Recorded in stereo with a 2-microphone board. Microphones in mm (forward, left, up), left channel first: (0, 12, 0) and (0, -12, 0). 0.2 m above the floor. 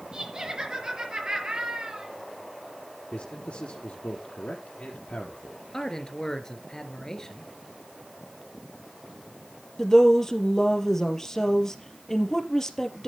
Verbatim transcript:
His emphasis was both correct and powerful. Ardent words of admiration. To those who love as ourselves, in what respect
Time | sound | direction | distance
0.1 | laughter | 45° right (ahead or behind) | 5 m
3.1 | a man speaking | 65° left (ahead or behind) | 3.5 m
5.7 | a man speaking | 25° left (ahead or behind) | 3.5 m
9.8 | a woman speaking | 25° left (ahead or behind) | 3.5 m